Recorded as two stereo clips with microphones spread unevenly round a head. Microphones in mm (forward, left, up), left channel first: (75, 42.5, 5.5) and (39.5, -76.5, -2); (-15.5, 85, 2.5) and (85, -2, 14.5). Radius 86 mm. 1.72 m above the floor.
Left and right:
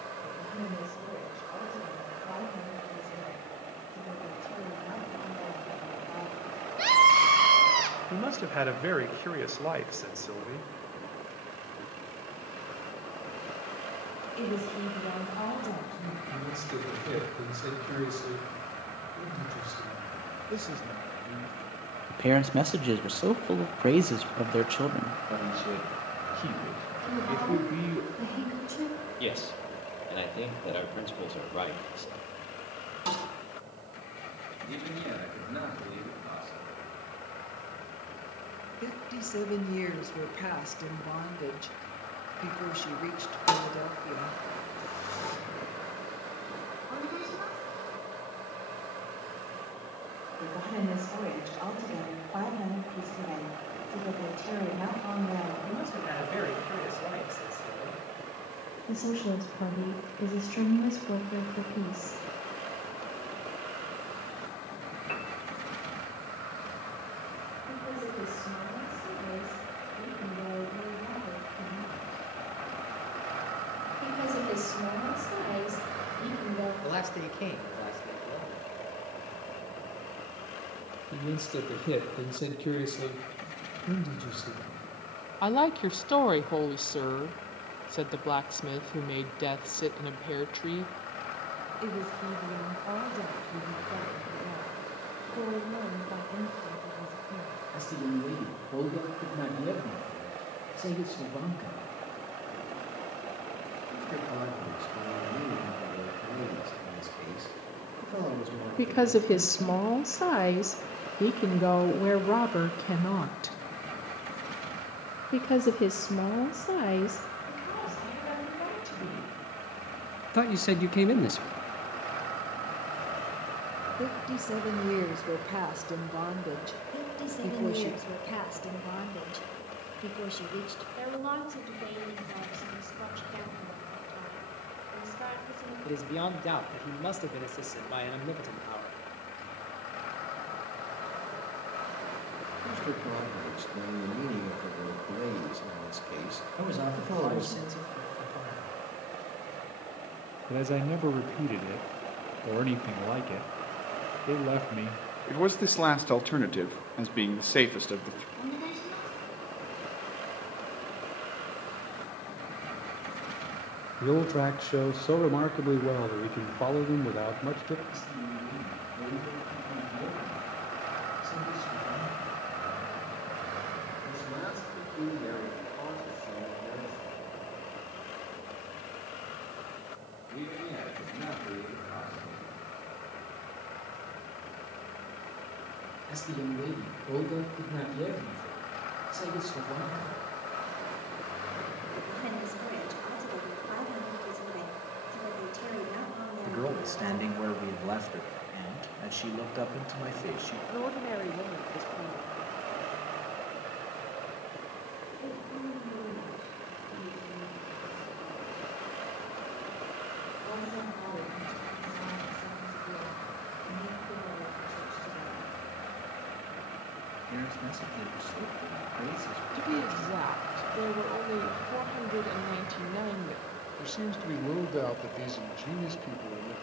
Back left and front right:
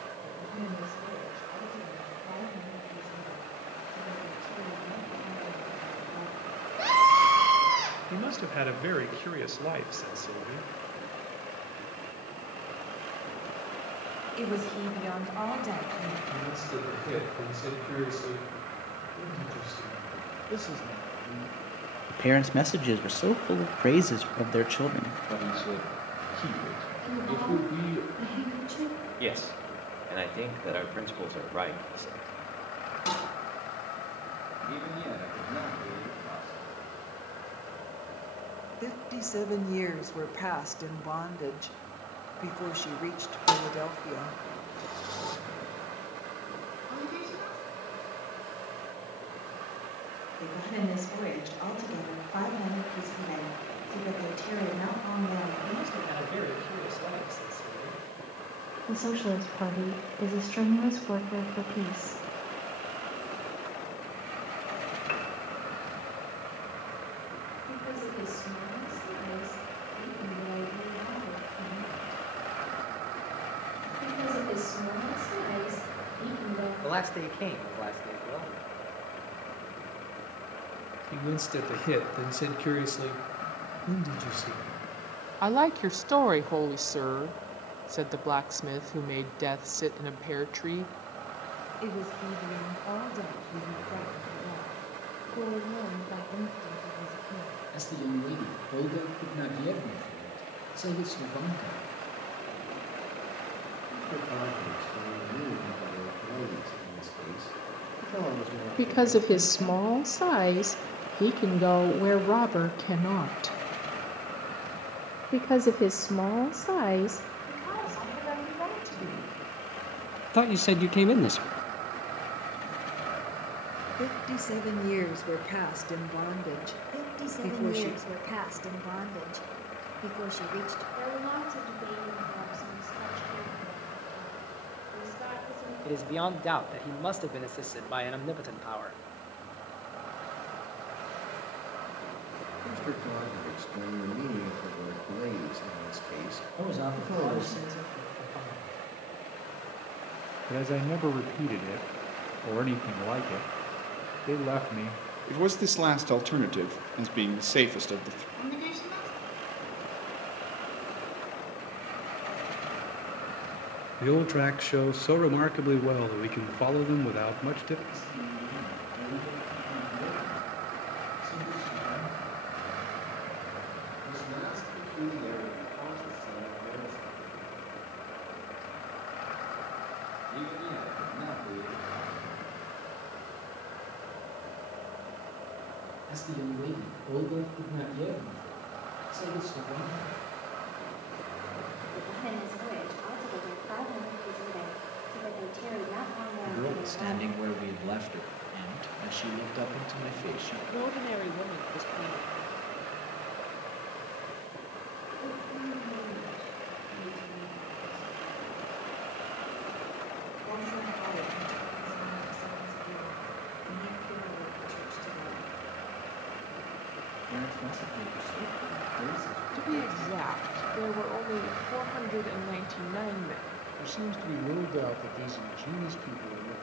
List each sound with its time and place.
0.2 s a woman speaking: 20° right, 6 m; by 6.5 s 25° right, 10 m
6.8 s a scream: 115° right, 2 m
8.1 s a man speaking: 35° right, 1.4 m
14.4 s a woman speaking: 45° left, 6 m
16.3 s a man speaking: 130° right, 4.5 m
20.5 s a man speaking: 150° right, 1.3 m
22.1 s a man speaking: 170° right, 0.5 m
25.3 s a man speaking: 155° right, 1.4 m
27.0 s a woman speaking: 40° right, 10 m
29.2 s a man speaking: 35° left, 1.7 m
33.0 s a thud: 170° right, 5 m
34.6 s a man speaking: 120° right, 2.5 m
38.8 s a woman speaking: 65° left, 1.1 m
43.5 s a thud: 105° left, 1.5 m
46.9 s a woman speaking: 45° right, 1.6 m
50.4 s a woman speaking: 175° left, 3.5 m
55.6 s a man speaking: straight ahead, 8.5 m
58.9 s a woman speaking: 60° left, 1.1 m
65.1 s a piano: 125° left, 0.6 m
67.7 s a woman speaking: 150° left, 7 m
74.0 s a woman speaking: 80° right, 8.5 m
76.8 s a man speaking: 60° left, 1.6 m
81.1 s a man speaking: 130° left, 1.1 m
85.4 s a woman speaking: 25° left, 0.5 m
91.8 s a woman speaking: 165° right, 1.6 m
97.7 s a man speaking: 155° left, 2 m
103.9 s a man speaking: 150° right, 2.5 m
108.8 s a woman speaking: 95° left, 0.6 m
115.3 s a woman speaking: 65° left, 0.5 m
117.5 s a woman speaking: 70° left, 6.5 m
120.3 s a man speaking: 100° left, 0.5 m
124.0 s a woman speaking: 175° right, 0.7 m
126.9 s a woman speaking: 25° left, 2.0 m
131.0 s a woman speaking: 90° right, 3 m
135.8 s a man speaking: 55° left, 1.1 m
142.6 s a man speaking: 75° right, 2 m
146.6 s a man speaking: 95° right, 3 m
150.5 s a man speaking: 130° right, 0.7 m
155.3 s a man speaking: 5° right, 0.8 m
158.4 s a woman speaking: 135° left, 3.5 m
164.0 s a man speaking: 140° left, 0.7 m
167.9 s a man speaking: 50° right, 8.5 m
174.0 s a man speaking: 5° left, 4 m
180.3 s a man speaking: 5° left, 4 m
186.1 s a man speaking: 15° right, 5.5 m
191.9 s a woman speaking: 125° right, 4 m
196.4 s a man speaking: 40° right, 1.5 m
200.7 s a woman speaking: 130° left, 0.7 m
205.2 s a woman speaking: 125° left, 10 m
210.5 s a woman speaking: 130° left, 6 m
217.2 s a man speaking: 115° right, 2 m
219.6 s a woman speaking: 125° right, 0.7 m
223.8 s a man speaking: 10° right, 1.4 m